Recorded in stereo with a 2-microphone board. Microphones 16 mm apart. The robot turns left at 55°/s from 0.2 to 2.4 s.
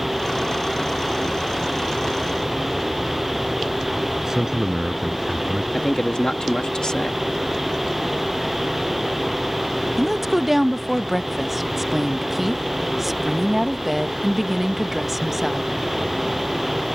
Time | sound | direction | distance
4.2 | a man speaking | 25° right (ahead or behind) | ?
5.7 | a man speaking | 55° left (ahead or behind) | ?
10.0 | a woman speaking | 15° right (ahead or behind) | ?